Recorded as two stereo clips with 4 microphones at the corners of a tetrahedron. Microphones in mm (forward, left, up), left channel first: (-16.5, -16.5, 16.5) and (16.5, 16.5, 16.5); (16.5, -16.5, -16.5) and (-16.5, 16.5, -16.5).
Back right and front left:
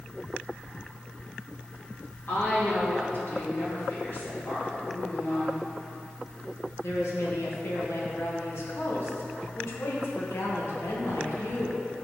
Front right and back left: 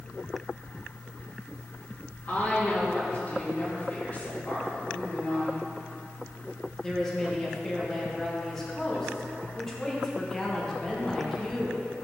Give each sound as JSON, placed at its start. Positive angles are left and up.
{"t": 2.3, "sound": "a woman speaking", "azimuth_deg": -95, "distance_m": 2.5}
{"t": 6.8, "sound": "a woman speaking", "azimuth_deg": -125, "distance_m": 1.9}